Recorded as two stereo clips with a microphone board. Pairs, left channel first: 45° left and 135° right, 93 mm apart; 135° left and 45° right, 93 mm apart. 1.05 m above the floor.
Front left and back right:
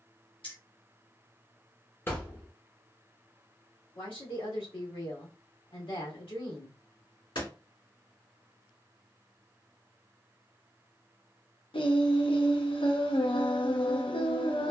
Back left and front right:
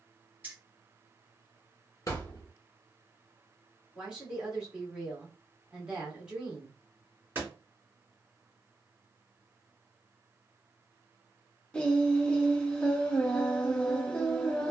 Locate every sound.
0.4 s keys jangling: 25° left, 1.0 m
2.1 s a thud: 100° left, 0.9 m
4.0 s a woman speaking: 35° left, 1.7 m
7.3 s a door slam: 20° left, 1.9 m
11.7 s singing: 60° left, 0.7 m